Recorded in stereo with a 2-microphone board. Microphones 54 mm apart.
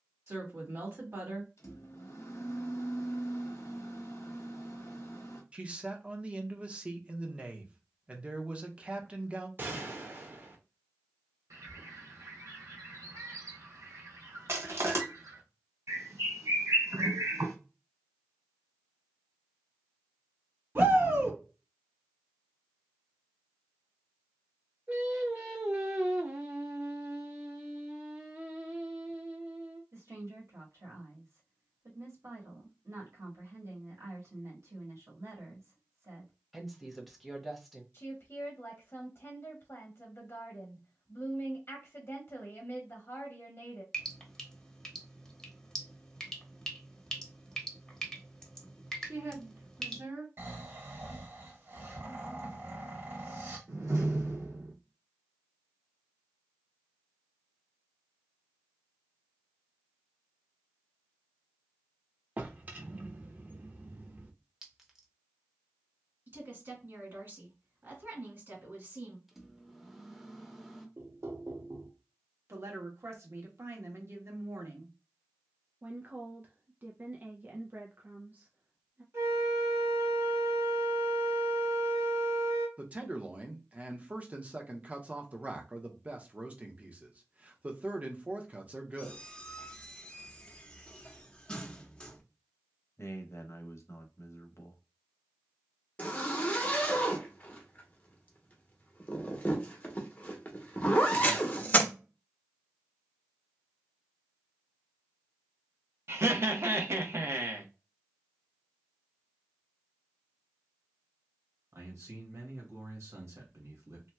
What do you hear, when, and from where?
0.3 s a woman speaking: 65° right (ahead or behind), 1.6 m
1.6 s a microwave: 65° left (ahead or behind), 0.9 m
5.5 s a man speaking: 20° right (ahead or behind), 0.8 m
9.6 s a gunshot: 40° right (ahead or behind), 0.8 m
11.5 s a bird: 80° right, 1.0 m
14.5 s crushing: 55° right (ahead or behind), 1.3 m
15.9 s a bird: 70° right (ahead or behind), 1.8 m
20.8 s a shout: 45° right (ahead or behind), 1.9 m
24.9 s singing: 30° right (ahead or behind), 1.3 m
29.9 s a woman speaking: 60° right (ahead or behind), 1.7 m
36.5 s a woman speaking: centre (ahead or behind), 1.1 m
37.9 s a woman speaking: 40° left (ahead or behind), 1.0 m
43.9 s dripping: 10° left (ahead or behind), 0.9 m
49.0 s a woman speaking: 60° right (ahead or behind), 1.4 m
50.4 s snoring: 45° right (ahead or behind), 1.4 m
53.7 s a door slam: 75° right (ahead or behind), 1.4 m
62.4 s a drawer: 35° right (ahead or behind), 0.6 m
64.6 s a clink: 10° right (ahead or behind), 0.8 m
66.3 s a woman speaking: 45° right (ahead or behind), 1.8 m
69.3 s a microwave: 5° right (ahead or behind), 0.7 m
71.0 s knocking: 55° right (ahead or behind), 0.7 m
72.5 s a woman speaking: 55° right (ahead or behind), 1.2 m
75.8 s a woman speaking: 35° right (ahead or behind), 0.6 m
79.1 s a flute: 55° right (ahead or behind), 1.3 m
82.8 s a man speaking: 25° right (ahead or behind), 0.8 m
89.0 s a squeak: 15° left (ahead or behind), 0.7 m
93.0 s a man speaking: 60° left (ahead or behind), 0.9 m
96.0 s a zipper: 30° left (ahead or behind), 0.9 m
101.1 s tape being pulled: 30° left (ahead or behind), 0.8 m
106.1 s laughter: 50° right (ahead or behind), 0.9 m
111.7 s a man speaking: 60° right (ahead or behind), 1.9 m